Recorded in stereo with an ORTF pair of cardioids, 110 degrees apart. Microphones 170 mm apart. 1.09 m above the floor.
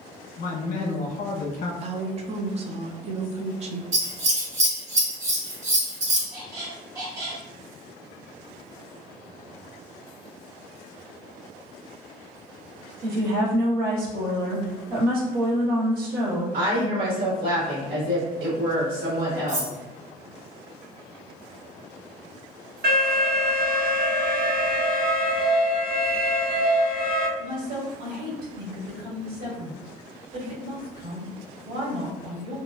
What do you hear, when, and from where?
0.4 s a man speaking: 50° left, 0.9 m
1.8 s a woman speaking: 40° right, 0.5 m
3.9 s scissors: 40° right, 1.2 m
6.3 s a squeak: 65° right, 1.4 m
13.0 s a woman speaking: 70° right, 1.0 m
16.5 s a woman speaking: 65° right, 1.6 m
19.5 s cutlery clinking: 45° right, 0.8 m
22.8 s an alarm: 65° right, 1.3 m
27.4 s a woman speaking: 65° right, 1.8 m